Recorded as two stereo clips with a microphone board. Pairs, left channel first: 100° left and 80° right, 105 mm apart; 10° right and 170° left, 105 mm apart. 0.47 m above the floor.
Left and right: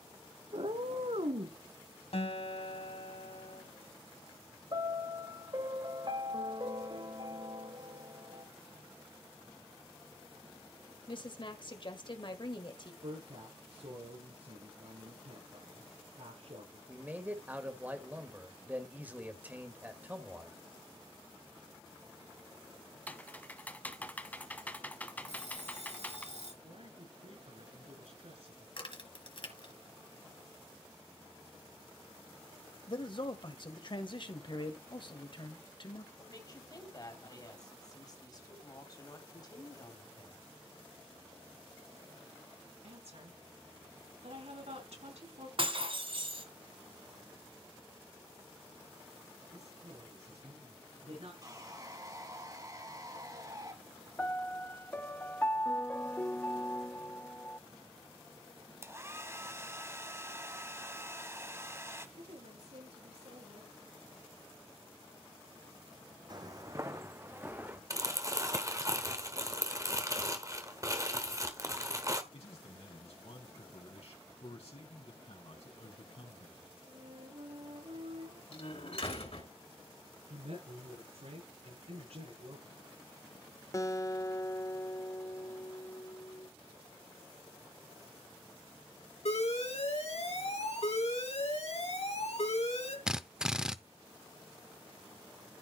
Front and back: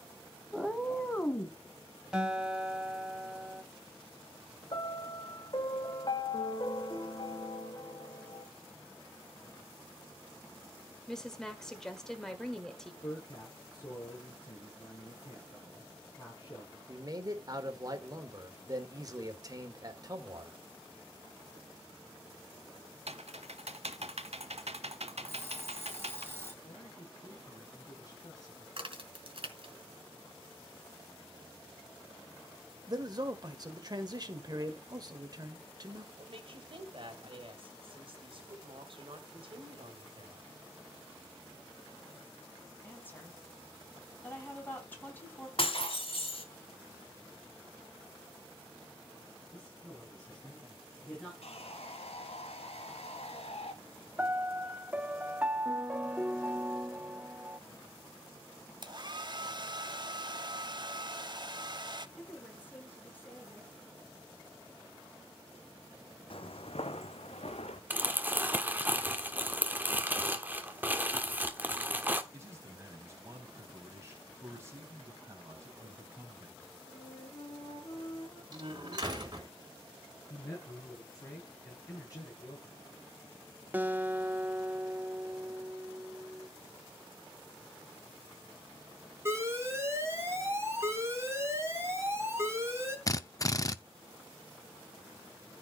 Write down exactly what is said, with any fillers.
Missus Max suggested my bringing it to you. Fur cap, sword, and running campfire, half shelter. We made it out of light lumber, then easily obtained at Tumwater. Little zoophytes of the transition period also returned to nothing. What makes you think that, I asked, since these footmarks are not continued on the tail? Answer, that I have about twenty-four percent. This noise did not...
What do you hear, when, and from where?
0.5 s a cat meowing: 105° right, 1.0 m; by 1.6 s 70° right, 1.3 m
2.1 s a guitar: 90° left, 2.5 m
4.7 s a piano: 40° right, 1.6 m
11.1 s a woman speaking: 75° left, 1.6 m
13.0 s a man speaking: 60° right, 8 m
16.9 s a man speaking: 150° right, 2 m
23.1 s typing on a keyboard: 175° left, 0.9 m
25.2 s an alarm clock: 80° right, 4.5 m
26.6 s a man speaking: 60° right, 7 m
28.8 s a crack: 140° left, 3.5 m
32.9 s a man speaking: 130° left, 1.8 m
36.2 s a woman speaking: 145° left, 2.5 m
42.8 s a woman speaking: 80° right, 5 m
45.6 s breaking glass: 40° right, 1.9 m
49.5 s a woman speaking: 95° right, 6 m
51.4 s sawing: 25° right, 1.9 m
54.2 s a piano: 125° left, 0.7 m
58.8 s a hair dryer: 145° right, 0.6 m
62.2 s a woman speaking: 85° right, 6.5 m
66.3 s footsteps: 35° right, 1.0 m; by 67.8 s 10° right, 2 m
67.9 s crumpling: 125° right, 1.3 m
72.3 s a man speaking: 110° left, 4 m
76.8 s a flute: 50° right, 5 m
78.5 s a door slam: 120° left, 4 m
80.3 s a man speaking: 65° right, 9 m
83.7 s a guitar: 110° left, 0.8 m
89.2 s an alarm: 105° left, 3.5 m
93.1 s a drill: straight ahead, 0.6 m